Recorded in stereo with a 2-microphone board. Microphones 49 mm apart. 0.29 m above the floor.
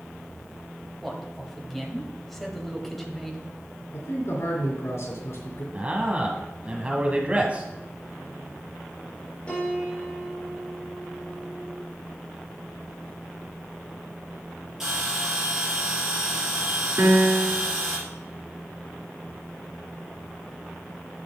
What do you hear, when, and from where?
1.0 s a man speaking: 5° left (ahead or behind), 1.7 m
3.9 s a man speaking: 70° left (ahead or behind), 3 m
5.7 s a man speaking: 25° right (ahead or behind), 1.9 m
9.5 s a piano: 25° left (ahead or behind), 4 m
14.8 s a bell: 10° right (ahead or behind), 4.5 m
17.0 s a piano: 65° right (ahead or behind), 1.2 m